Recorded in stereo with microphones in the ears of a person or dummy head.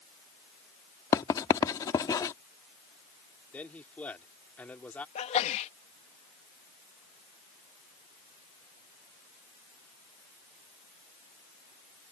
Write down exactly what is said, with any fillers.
Then he fled, and it was out.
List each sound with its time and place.
1.1 s writing: 15° left (ahead or behind)
3.5 s a man speaking: 10° left (ahead or behind)
5.2 s a sneeze: 35° left (ahead or behind)